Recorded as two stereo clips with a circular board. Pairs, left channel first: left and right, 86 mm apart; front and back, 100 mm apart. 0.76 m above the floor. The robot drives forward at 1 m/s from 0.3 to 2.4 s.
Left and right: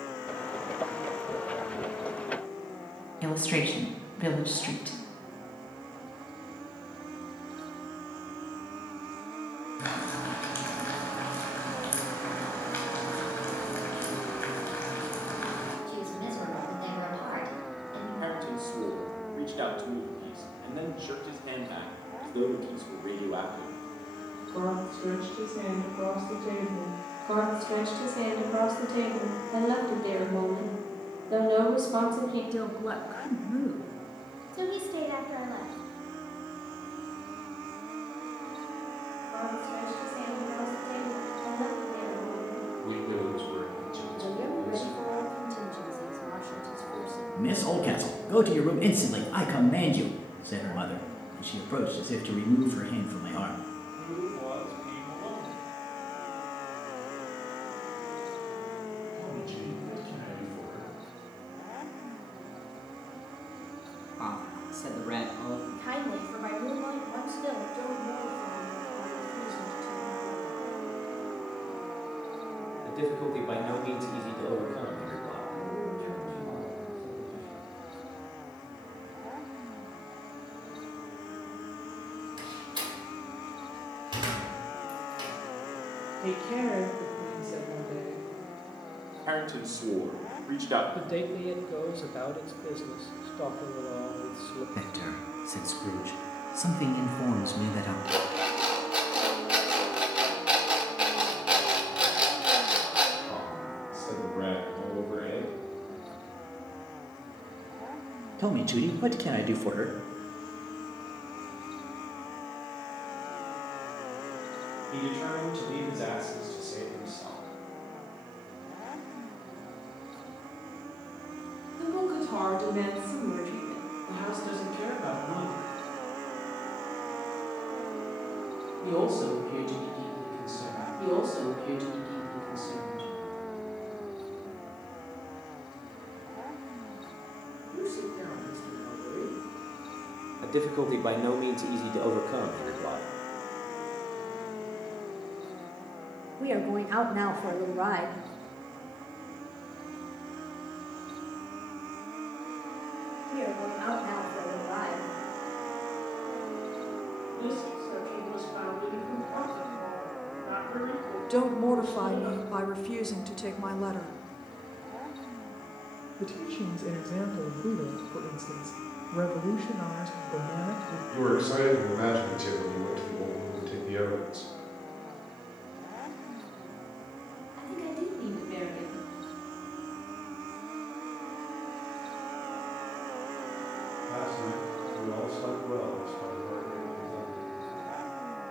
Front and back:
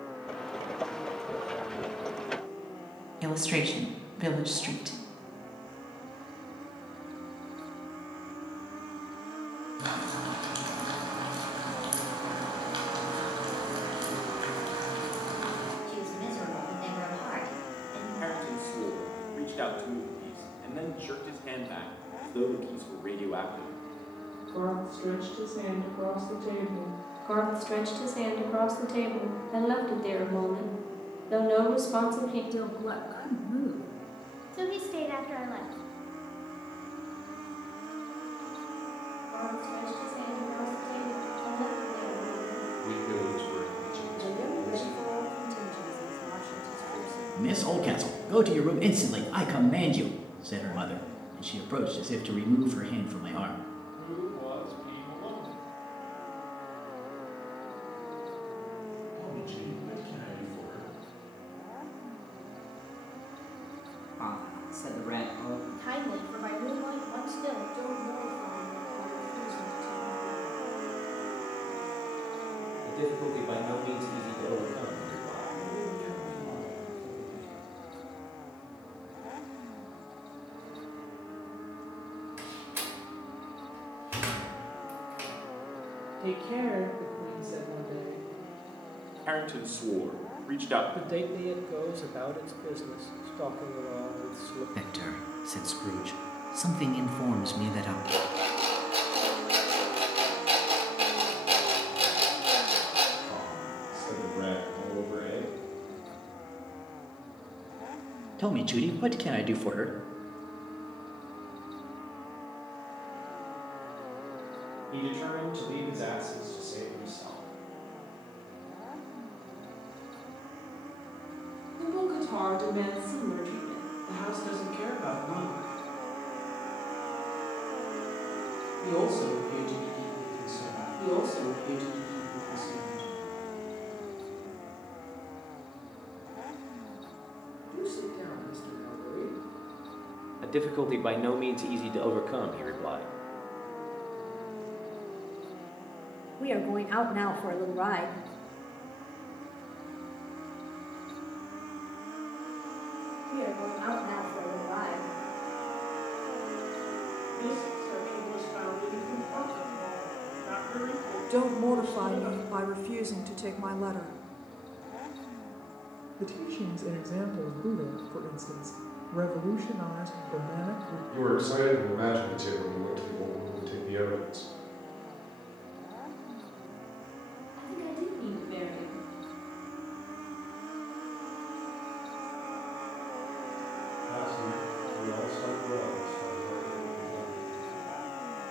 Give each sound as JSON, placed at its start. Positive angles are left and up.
{"t": 3.2, "sound": "a woman speaking", "azimuth_deg": 110, "distance_m": 0.7}
{"t": 9.8, "sound": "frying", "azimuth_deg": 160, "distance_m": 1.5}
{"t": 15.9, "sound": "a woman speaking", "azimuth_deg": -80, "distance_m": 2.5}
{"t": 18.2, "sound": "a man speaking", "azimuth_deg": -70, "distance_m": 1.2}
{"t": 24.5, "sound": "a woman speaking", "azimuth_deg": -170, "distance_m": 2.0}
{"t": 27.2, "sound": "a woman speaking", "azimuth_deg": -90, "distance_m": 2.0}
{"t": 32.5, "sound": "a woman speaking", "azimuth_deg": 15, "distance_m": 1.0}
{"t": 34.5, "sound": "a woman speaking", "azimuth_deg": -100, "distance_m": 1.0}
{"t": 39.3, "sound": "a woman speaking", "azimuth_deg": -30, "distance_m": 3.5}
{"t": 42.8, "sound": "a man speaking", "azimuth_deg": -75, "distance_m": 1.8}
{"t": 44.2, "sound": "a woman speaking", "azimuth_deg": -135, "distance_m": 1.1}
{"t": 47.4, "sound": "a man speaking", "azimuth_deg": 115, "distance_m": 0.8}
{"t": 54.0, "sound": "a man speaking", "azimuth_deg": -20, "distance_m": 1.5}
{"t": 59.1, "sound": "a man speaking", "azimuth_deg": -65, "distance_m": 3.5}
{"t": 64.2, "sound": "a man speaking", "azimuth_deg": 15, "distance_m": 1.0}
{"t": 65.7, "sound": "a woman speaking", "azimuth_deg": -150, "distance_m": 1.4}
{"t": 67.7, "sound": "a woman speaking", "azimuth_deg": -165, "distance_m": 1.8}
{"t": 72.8, "sound": "a man speaking", "azimuth_deg": 175, "distance_m": 1.8}
{"t": 75.5, "sound": "a man speaking", "azimuth_deg": -65, "distance_m": 3.5}
{"t": 82.4, "sound": "a door slam", "azimuth_deg": -115, "distance_m": 1.6}
{"t": 86.2, "sound": "a woman speaking", "azimuth_deg": -170, "distance_m": 0.7}
{"t": 89.3, "sound": "a man speaking", "azimuth_deg": -115, "distance_m": 0.9}
{"t": 91.0, "sound": "a man speaking", "azimuth_deg": 145, "distance_m": 0.5}
{"t": 94.8, "sound": "a man speaking", "azimuth_deg": 95, "distance_m": 0.6}
{"t": 98.0, "sound": "an alarm clock", "azimuth_deg": -165, "distance_m": 0.9}
{"t": 103.3, "sound": "a man speaking", "azimuth_deg": 165, "distance_m": 3.5}
{"t": 108.4, "sound": "a man speaking", "azimuth_deg": -105, "distance_m": 0.5}
{"t": 114.9, "sound": "a man speaking", "azimuth_deg": -175, "distance_m": 1.1}
{"t": 121.8, "sound": "a woman speaking", "azimuth_deg": -155, "distance_m": 2.0}
{"t": 124.1, "sound": "a woman speaking", "azimuth_deg": -80, "distance_m": 2.5}
{"t": 128.8, "sound": "a woman speaking", "azimuth_deg": -45, "distance_m": 3.0}
{"t": 131.0, "sound": "a woman speaking", "azimuth_deg": -15, "distance_m": 3.0}
{"t": 137.6, "sound": "a man speaking", "azimuth_deg": -30, "distance_m": 1.5}
{"t": 140.4, "sound": "a man speaking", "azimuth_deg": -105, "distance_m": 0.5}
{"t": 146.4, "sound": "a woman speaking", "azimuth_deg": -55, "distance_m": 0.6}
{"t": 153.3, "sound": "a woman speaking", "azimuth_deg": -165, "distance_m": 2.5}
{"t": 157.4, "sound": "a woman speaking", "azimuth_deg": -105, "distance_m": 2.5}
{"t": 161.3, "sound": "a woman speaking", "azimuth_deg": 165, "distance_m": 0.5}
{"t": 166.2, "sound": "a woman speaking", "azimuth_deg": 155, "distance_m": 0.5}
{"t": 171.1, "sound": "a man speaking", "azimuth_deg": -165, "distance_m": 2.0}
{"t": 177.6, "sound": "a woman speaking", "azimuth_deg": 175, "distance_m": 2.5}
{"t": 184.1, "sound": "a man speaking", "azimuth_deg": -25, "distance_m": 2.5}